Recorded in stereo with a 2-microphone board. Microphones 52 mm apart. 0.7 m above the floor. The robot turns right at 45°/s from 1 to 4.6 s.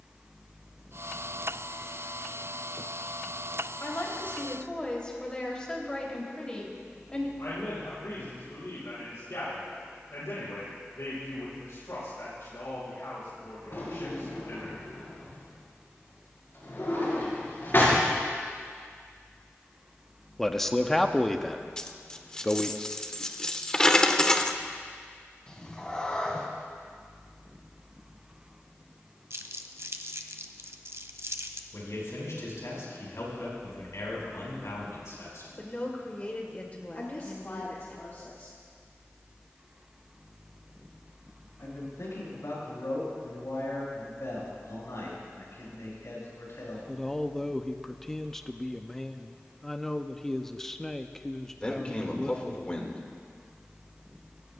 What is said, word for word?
I like to see the toys, for they are so bright and pretty. And I have enough reason to believe that it is Galley. And anyway, they view with mistrust that it should all be ours aboard your ships, Henry. Let us live happily then. Go eat. When he had finished his test, he held it up with an air of unbounded satisfaction. But no creative intellect. I'm just glad it's Moses. I've been thinking about the rope and wire and bell all night. I can't make heads or tails. But although he pretends to be a man, I know that he is a snake who's... Then came a puff of wind.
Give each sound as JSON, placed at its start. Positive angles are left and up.
{"t": 3.8, "sound": "a woman speaking", "azimuth_deg": 125, "distance_m": 3.5}
{"t": 7.4, "sound": "a man speaking", "side_deg": 75, "distance_m": 4.0}
{"t": 13.7, "sound": "a drawer", "side_deg": 50, "distance_m": 6.0}
{"t": 20.4, "sound": "a man speaking", "side_deg": 5, "distance_m": 0.8}
{"t": 21.8, "sound": "a dropped coin", "side_deg": 15, "distance_m": 0.8}
{"t": 25.5, "sound": "a cat meowing", "side_deg": 15, "distance_m": 2.0}
{"t": 29.3, "sound": "crumpling", "side_deg": -65, "distance_m": 0.9}
{"t": 31.7, "sound": "a man speaking", "side_deg": 75, "distance_m": 6.0}
{"t": 35.6, "sound": "a woman speaking", "side_deg": 30, "distance_m": 2.0}
{"t": 37.0, "sound": "a woman speaking", "side_deg": 55, "distance_m": 1.9}
{"t": 41.6, "sound": "a man speaking", "side_deg": 75, "distance_m": 7.0}
{"t": 46.9, "sound": "a man speaking", "side_deg": 5, "distance_m": 0.6}
{"t": 51.6, "sound": "a man speaking", "side_deg": 20, "distance_m": 2.5}